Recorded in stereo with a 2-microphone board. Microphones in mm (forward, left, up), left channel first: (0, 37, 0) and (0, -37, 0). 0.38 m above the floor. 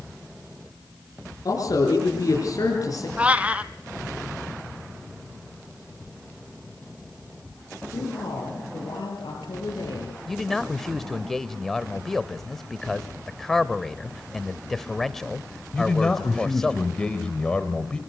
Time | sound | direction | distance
1.4 | a man speaking | 55° left (ahead or behind) | 7 m
3.2 | a cat meowing | 20° right (ahead or behind) | 1.0 m
7.9 | a woman speaking | 75° left (ahead or behind) | 7.5 m
10.3 | a man speaking | 5° left (ahead or behind) | 1.2 m
15.7 | a man speaking | 15° left (ahead or behind) | 1.7 m